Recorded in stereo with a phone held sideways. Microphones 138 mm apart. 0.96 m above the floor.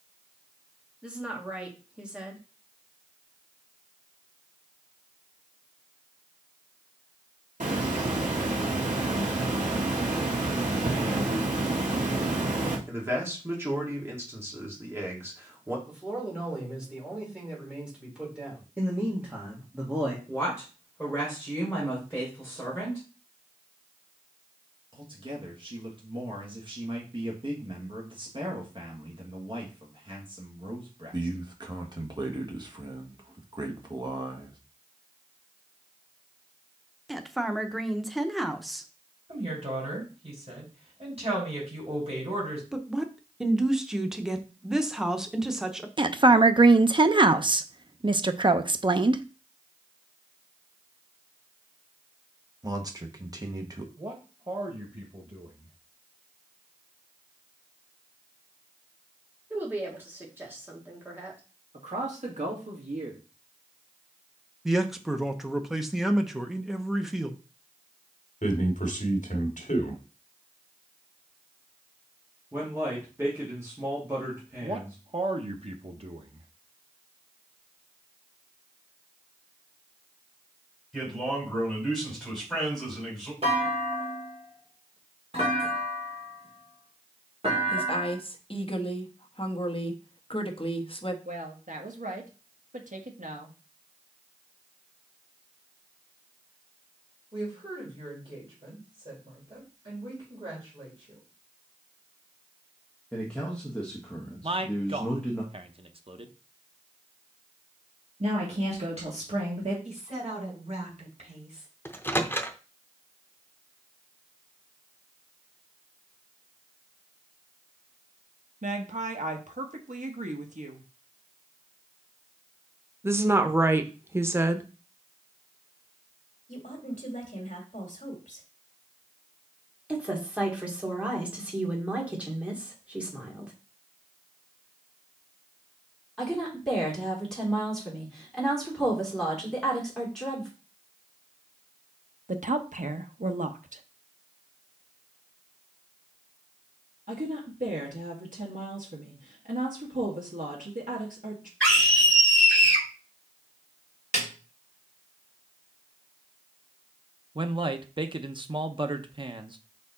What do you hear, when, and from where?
1.0 s a woman speaking: 10° right (ahead or behind), 1.6 m
7.6 s a hiss: 65° right (ahead or behind), 2 m
12.9 s a man speaking: 20° right (ahead or behind), 2 m
15.9 s a man speaking: 5° right (ahead or behind), 3 m
18.8 s a man speaking: 15° right (ahead or behind), 1.7 m
20.3 s a woman speaking: centre (ahead or behind), 3.5 m
24.9 s a man speaking: 35° right (ahead or behind), 1.6 m
31.1 s a man speaking: 30° right (ahead or behind), 1.3 m
37.1 s a woman speaking: centre (ahead or behind), 0.7 m
39.3 s a woman speaking: 45° right (ahead or behind), 4.5 m
42.7 s a woman speaking: 5° right (ahead or behind), 0.8 m
46.0 s a woman speaking: 35° right (ahead or behind), 0.5 m
52.6 s a man speaking: 25° right (ahead or behind), 1.0 m
54.0 s a man speaking: 35° right (ahead or behind), 1.0 m
59.5 s a woman speaking: 15° right (ahead or behind), 2 m
61.7 s a man speaking: 60° right (ahead or behind), 2.5 m
64.7 s a man speaking: centre (ahead or behind), 0.7 m
68.4 s a man speaking: 65° left (ahead or behind), 1.7 m
72.5 s a man speaking: 20° right (ahead or behind), 2.5 m
74.6 s a man speaking: 45° right (ahead or behind), 1.0 m
80.9 s a man speaking: centre (ahead or behind), 4.5 m
83.4 s a clunk: 45° right (ahead or behind), 3 m
87.7 s a woman speaking: 40° left (ahead or behind), 1.0 m
91.2 s a woman speaking: 65° right (ahead or behind), 1.3 m
97.3 s a woman speaking: 40° right (ahead or behind), 4 m
103.1 s a man speaking: 10° left (ahead or behind), 1.3 m
104.4 s a man speaking: 40° right (ahead or behind), 0.7 m
108.2 s a woman speaking: 50° right (ahead or behind), 1.7 m
109.8 s a woman speaking: 55° right (ahead or behind), 3.5 m
111.8 s a microwave: 15° left (ahead or behind), 0.6 m
118.6 s a woman speaking: 65° right (ahead or behind), 1.1 m
123.0 s a woman speaking: 15° right (ahead or behind), 0.7 m
126.5 s a woman speaking: 60° left (ahead or behind), 1.8 m
129.9 s a woman speaking: 10° right (ahead or behind), 2 m
136.2 s a woman speaking: 5° left (ahead or behind), 3 m
142.3 s a woman speaking: 65° right (ahead or behind), 0.7 m
147.1 s a woman speaking: 70° right (ahead or behind), 1.6 m
151.6 s a scream: 5° left (ahead or behind), 3 m
154.1 s a snare drum: 55° left (ahead or behind), 1.4 m
157.3 s a man speaking: 35° right (ahead or behind), 0.6 m